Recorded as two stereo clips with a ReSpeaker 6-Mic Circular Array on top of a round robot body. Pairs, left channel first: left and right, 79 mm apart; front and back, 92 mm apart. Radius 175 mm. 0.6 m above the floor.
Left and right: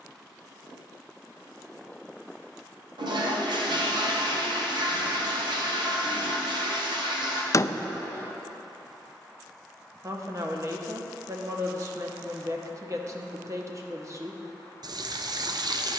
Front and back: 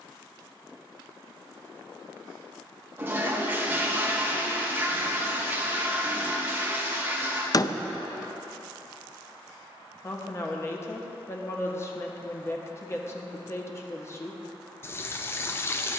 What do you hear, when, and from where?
3.0 s a toilet flushing: 115° right, 1.0 m
7.5 s a door slam: 45° left, 0.5 m
10.0 s a woman speaking: 55° right, 1.4 m
14.8 s a running tap: 65° right, 0.6 m